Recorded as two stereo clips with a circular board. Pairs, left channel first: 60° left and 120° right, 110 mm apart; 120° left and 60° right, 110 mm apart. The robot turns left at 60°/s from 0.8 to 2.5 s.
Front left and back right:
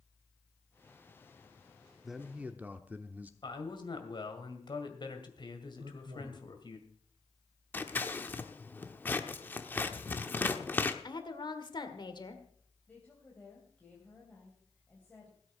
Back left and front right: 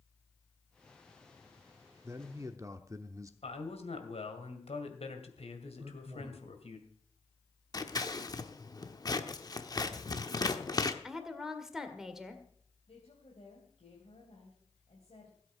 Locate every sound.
2.0 s a man speaking: 35° right, 0.8 m; by 3.3 s 60° right, 0.8 m
3.4 s a man speaking: 105° left, 2 m
5.8 s a man speaking: 100° right, 2.5 m
7.7 s scissors: 120° left, 1.0 m
11.0 s a woman speaking: 25° left, 1.8 m
12.9 s a woman speaking: 135° left, 3 m